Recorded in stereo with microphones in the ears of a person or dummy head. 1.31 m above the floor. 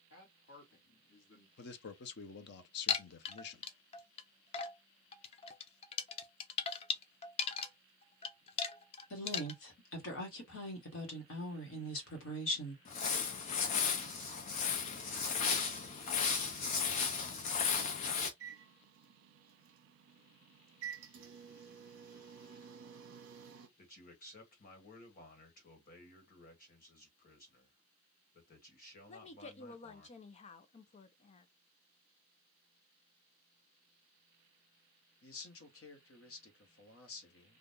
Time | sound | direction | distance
0.1 | a man speaking | 70° left (ahead or behind) | 1.7 m
1.6 | a man speaking | 60° left (ahead or behind) | 0.7 m
2.9 | a chime | 35° left (ahead or behind) | 0.6 m
9.1 | a woman speaking | 70° left (ahead or behind) | 1.4 m
12.8 | crumpling | 45° left (ahead or behind) | 0.7 m
18.4 | a microwave | 70° right (ahead or behind) | 0.9 m
23.8 | a man speaking | 50° left (ahead or behind) | 1.4 m
29.1 | a woman speaking | 40° left (ahead or behind) | 0.6 m
35.2 | a man speaking | 70° left (ahead or behind) | 1.2 m